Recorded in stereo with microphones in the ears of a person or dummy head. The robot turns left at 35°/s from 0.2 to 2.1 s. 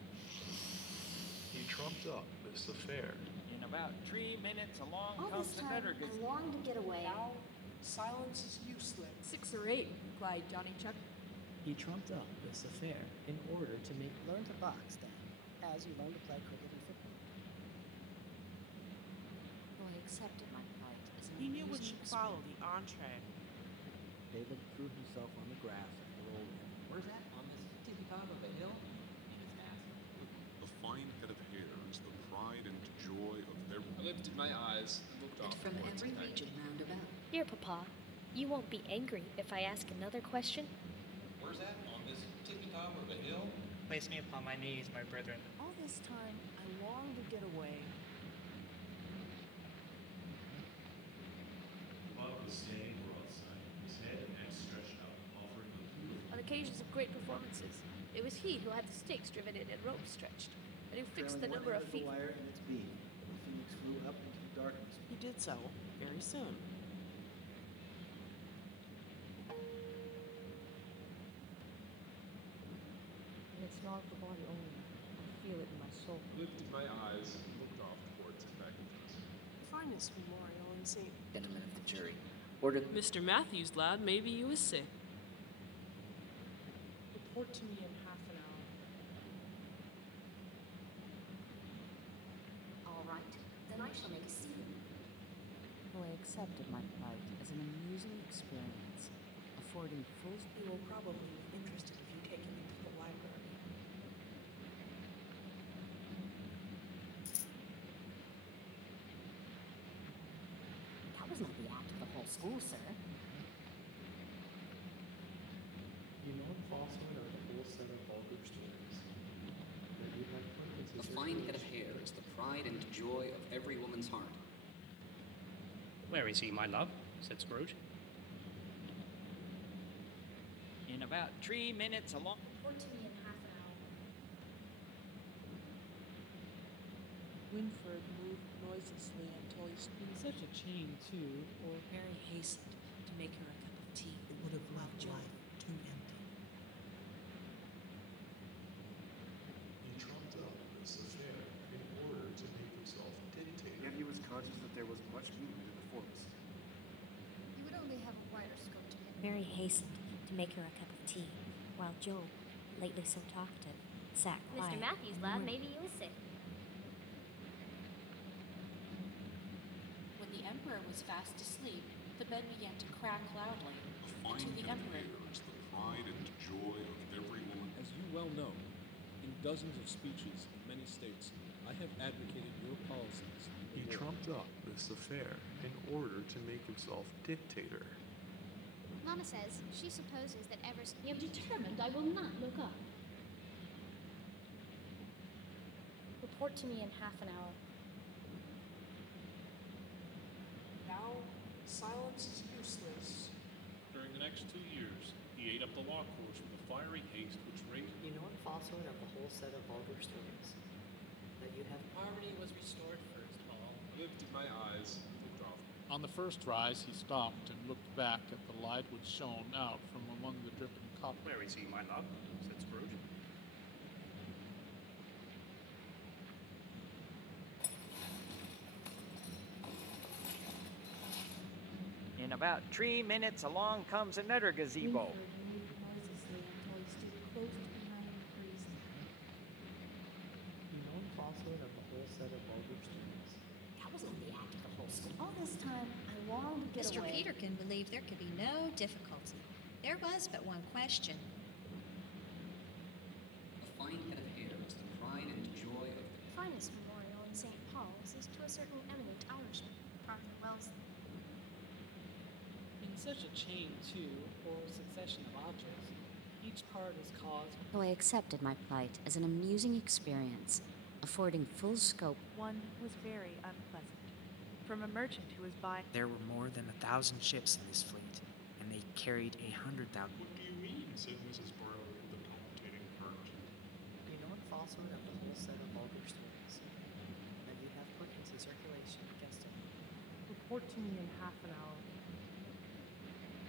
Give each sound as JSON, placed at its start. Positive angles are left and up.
{"t": 1.5, "sound": "a man speaking", "side_deg": -15, "distance_m": 2.0}
{"t": 3.5, "sound": "a man speaking", "side_deg": 25, "distance_m": 1.1}
{"t": 5.2, "sound": "a woman speaking", "side_deg": -25, "distance_m": 5.0}
{"t": 7.0, "sound": "a woman speaking", "side_deg": 10, "distance_m": 4.0}
{"t": 9.2, "sound": "a woman speaking", "side_deg": 20, "distance_m": 1.1}
{"t": 11.7, "sound": "a man speaking", "side_deg": -30, "distance_m": 1.2}
{"t": 14.2, "sound": "a man speaking", "side_deg": -65, "distance_m": 0.7}
{"t": 19.8, "sound": "a woman speaking", "side_deg": -75, "distance_m": 2.0}
{"t": 21.4, "sound": "a woman speaking", "side_deg": -35, "distance_m": 1.0}
{"t": 24.3, "sound": "a man speaking", "side_deg": -15, "distance_m": 0.7}
{"t": 26.9, "sound": "a man speaking", "side_deg": -65, "distance_m": 2.0}
{"t": 30.6, "sound": "a man speaking", "side_deg": -70, "distance_m": 1.4}
{"t": 34.0, "sound": "a man speaking", "side_deg": -70, "distance_m": 2.5}
{"t": 35.4, "sound": "a woman speaking", "side_deg": -55, "distance_m": 4.5}
{"t": 37.3, "sound": "a woman speaking", "side_deg": -5, "distance_m": 1.2}
{"t": 41.4, "sound": "a man speaking", "side_deg": -35, "distance_m": 9.5}
{"t": 43.9, "sound": "a man speaking", "side_deg": 5, "distance_m": 3.0}
{"t": 45.6, "sound": "a woman speaking", "side_deg": -35, "distance_m": 0.9}
{"t": 52.0, "sound": "a man speaking", "side_deg": -80, "distance_m": 10.0}
{"t": 56.3, "sound": "a woman speaking", "side_deg": -40, "distance_m": 1.0}
{"t": 61.1, "sound": "a man speaking", "side_deg": -80, "distance_m": 3.0}
{"t": 65.1, "sound": "a woman speaking", "side_deg": 25, "distance_m": 0.7}
{"t": 69.5, "sound": "a guitar", "side_deg": -15, "distance_m": 1.5}
{"t": 73.6, "sound": "a woman speaking", "side_deg": -25, "distance_m": 0.9}
{"t": 76.3, "sound": "a man speaking", "side_deg": -90, "distance_m": 2.5}
{"t": 79.6, "sound": "a woman speaking", "side_deg": 70, "distance_m": 1.3}
{"t": 81.3, "sound": "a man speaking", "side_deg": -20, "distance_m": 2.5}
{"t": 82.9, "sound": "a woman speaking", "side_deg": 65, "distance_m": 0.8}
{"t": 87.1, "sound": "a woman speaking", "side_deg": 30, "distance_m": 3.0}
{"t": 92.8, "sound": "a woman speaking", "side_deg": -60, "distance_m": 6.5}
{"t": 95.9, "sound": "a woman speaking", "side_deg": 20, "distance_m": 0.6}
{"t": 100.5, "sound": "a woman speaking", "side_deg": -55, "distance_m": 5.0}
{"t": 107.2, "sound": "scissors", "side_deg": 55, "distance_m": 0.6}
{"t": 111.1, "sound": "a woman speaking", "side_deg": -25, "distance_m": 2.0}
{"t": 116.2, "sound": "a man speaking", "side_deg": -65, "distance_m": 2.5}
{"t": 121.0, "sound": "a man speaking", "side_deg": 35, "distance_m": 4.0}
{"t": 126.1, "sound": "a man speaking", "side_deg": -50, "distance_m": 1.1}
{"t": 130.9, "sound": "a man speaking", "side_deg": 40, "distance_m": 0.6}
{"t": 132.4, "sound": "a woman speaking", "side_deg": -70, "distance_m": 8.0}
{"t": 137.5, "sound": "a woman speaking", "side_deg": -25, "distance_m": 0.6}
{"t": 140.0, "sound": "a man speaking", "side_deg": 45, "distance_m": 0.9}
{"t": 141.9, "sound": "a woman speaking", "side_deg": -55, "distance_m": 1.9}
{"t": 144.3, "sound": "a man speaking", "side_deg": 80, "distance_m": 1.7}
{"t": 149.8, "sound": "a man speaking", "side_deg": -75, "distance_m": 7.0}
{"t": 153.8, "sound": "a man speaking", "side_deg": -15, "distance_m": 2.5}
{"t": 157.6, "sound": "a woman speaking", "side_deg": -65, "distance_m": 2.0}
{"t": 159.2, "sound": "a woman speaking", "side_deg": 30, "distance_m": 0.8}
{"t": 164.5, "sound": "a woman speaking", "side_deg": -10, "distance_m": 1.5}
{"t": 170.2, "sound": "a woman speaking", "side_deg": 20, "distance_m": 5.0}
{"t": 174.0, "sound": "a man speaking", "side_deg": 50, "distance_m": 4.0}
{"t": 177.8, "sound": "a man speaking", "side_deg": 35, "distance_m": 0.9}
{"t": 183.8, "sound": "a man speaking", "side_deg": -10, "distance_m": 1.1}
{"t": 189.0, "sound": "a woman speaking", "side_deg": -45, "distance_m": 0.9}
{"t": 191.0, "sound": "a woman speaking", "side_deg": -35, "distance_m": 2.0}
{"t": 196.2, "sound": "a woman speaking", "side_deg": -20, "distance_m": 1.6}
{"t": 200.8, "sound": "a woman speaking", "side_deg": 15, "distance_m": 6.5}
{"t": 203.9, "sound": "a man speaking", "side_deg": -55, "distance_m": 3.5}
{"t": 208.0, "sound": "a man speaking", "side_deg": 10, "distance_m": 4.5}
{"t": 211.9, "sound": "a man speaking", "side_deg": -45, "distance_m": 5.5}
{"t": 213.9, "sound": "a man speaking", "side_deg": -50, "distance_m": 3.5}
{"t": 215.9, "sound": "a man speaking", "side_deg": 25, "distance_m": 0.8}
{"t": 221.2, "sound": "a man speaking", "side_deg": -50, "distance_m": 2.5}
{"t": 227.6, "sound": "dishes clattering", "side_deg": 15, "distance_m": 8.5}
{"t": 232.2, "sound": "a man speaking", "side_deg": -15, "distance_m": 0.5}
{"t": 234.8, "sound": "a woman speaking", "side_deg": -40, "distance_m": 2.5}
{"t": 240.7, "sound": "a man speaking", "side_deg": -60, "distance_m": 1.7}
{"t": 243.8, "sound": "a woman speaking", "side_deg": -45, "distance_m": 6.5}
{"t": 245.2, "sound": "a woman speaking", "side_deg": -30, "distance_m": 3.5}
{"t": 246.8, "sound": "a woman speaking", "side_deg": 50, "distance_m": 1.5}
{"t": 253.6, "sound": "a man speaking", "side_deg": 40, "distance_m": 5.0}
{"t": 256.3, "sound": "a woman speaking", "side_deg": -70, "distance_m": 2.0}
{"t": 262.8, "sound": "a man speaking", "side_deg": -25, "distance_m": 2.5}
{"t": 267.7, "sound": "a woman speaking", "side_deg": -50, "distance_m": 0.6}
{"t": 272.3, "sound": "a woman speaking", "side_deg": 0, "distance_m": 0.5}
{"t": 275.9, "sound": "a man speaking", "side_deg": 80, "distance_m": 0.8}
{"t": 280.2, "sound": "a man speaking", "side_deg": 45, "distance_m": 4.5}
{"t": 284.1, "sound": "a man speaking", "side_deg": -60, "distance_m": 1.8}
{"t": 290.3, "sound": "a woman speaking", "side_deg": -5, "distance_m": 1.4}